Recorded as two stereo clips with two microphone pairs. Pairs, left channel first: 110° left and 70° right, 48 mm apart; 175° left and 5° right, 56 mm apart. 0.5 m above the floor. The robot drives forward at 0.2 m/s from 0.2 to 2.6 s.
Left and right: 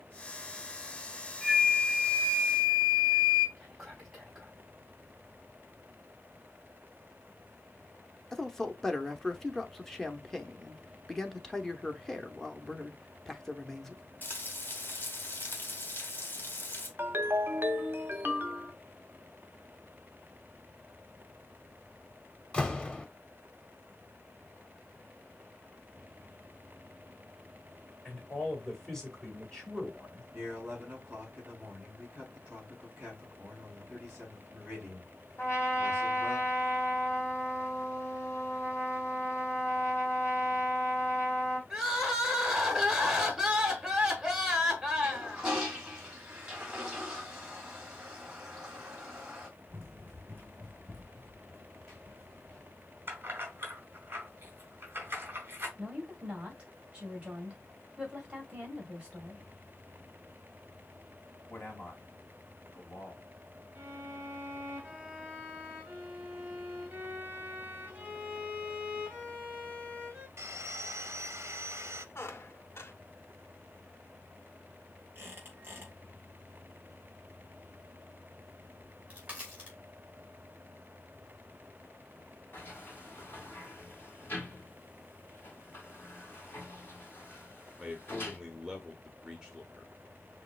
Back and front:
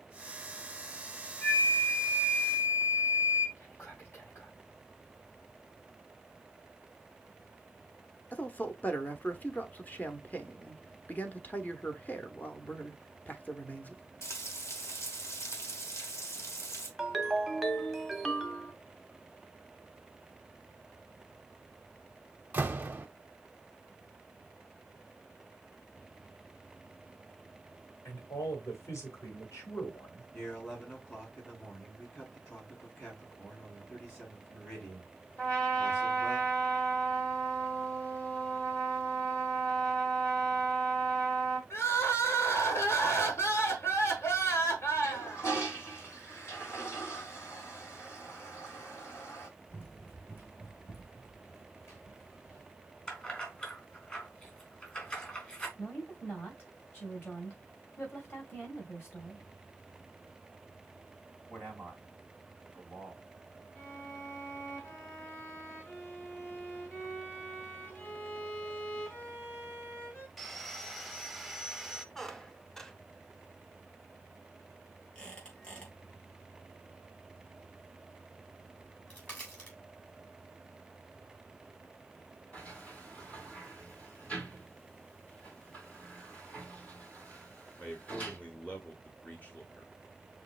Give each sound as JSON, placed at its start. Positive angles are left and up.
{"t": 1.4, "sound": "a flute", "azimuth_deg": -160, "distance_m": 1.0}
{"t": 3.6, "sound": "whispering", "azimuth_deg": -140, "distance_m": 3.0}
{"t": 8.3, "sound": "a man speaking", "azimuth_deg": -170, "distance_m": 0.7}
{"t": 14.2, "sound": "frying", "azimuth_deg": 150, "distance_m": 1.4}
{"t": 17.0, "sound": "a ringtone", "azimuth_deg": -95, "distance_m": 0.7}
{"t": 22.5, "sound": "a door slam", "azimuth_deg": 45, "distance_m": 0.6}
{"t": 28.1, "sound": "a man speaking", "azimuth_deg": -170, "distance_m": 2.0}
{"t": 30.3, "sound": "a man speaking", "azimuth_deg": -130, "distance_m": 3.5}
{"t": 35.4, "sound": "a trumpet", "azimuth_deg": 115, "distance_m": 2.0}
{"t": 41.7, "sound": "crying", "azimuth_deg": -150, "distance_m": 1.2}
{"t": 45.0, "sound": "a toilet flushing", "azimuth_deg": -140, "distance_m": 2.0}
{"t": 49.7, "sound": "running footsteps", "azimuth_deg": -115, "distance_m": 2.0}
{"t": 53.1, "sound": "keys jangling", "azimuth_deg": -115, "distance_m": 1.7}
{"t": 55.8, "sound": "a woman speaking", "azimuth_deg": -135, "distance_m": 2.5}
{"t": 61.5, "sound": "a man speaking", "azimuth_deg": 115, "distance_m": 2.0}
{"t": 63.8, "sound": "a violin", "azimuth_deg": -130, "distance_m": 1.9}
{"t": 70.4, "sound": "sawing", "azimuth_deg": -95, "distance_m": 0.5}
{"t": 72.2, "sound": "a squeak", "azimuth_deg": 95, "distance_m": 0.5}
{"t": 75.2, "sound": "a squeak", "azimuth_deg": -120, "distance_m": 3.5}
{"t": 78.8, "sound": "a crack", "azimuth_deg": -130, "distance_m": 2.5}
{"t": 82.5, "sound": "a sliding door", "azimuth_deg": 120, "distance_m": 1.8}
{"t": 87.8, "sound": "a man speaking", "azimuth_deg": -145, "distance_m": 0.8}